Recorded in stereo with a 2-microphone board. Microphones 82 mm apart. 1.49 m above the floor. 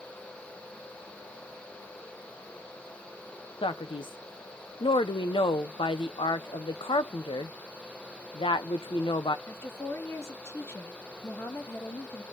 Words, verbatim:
Socrates. Nor do we know by the art of the carpenter that which we know by... After four years of teaching, Muhammad had only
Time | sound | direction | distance
3.6 | a man speaking | 85° left | 0.8 m
9.5 | a woman speaking | 30° left (ahead or behind) | 1.9 m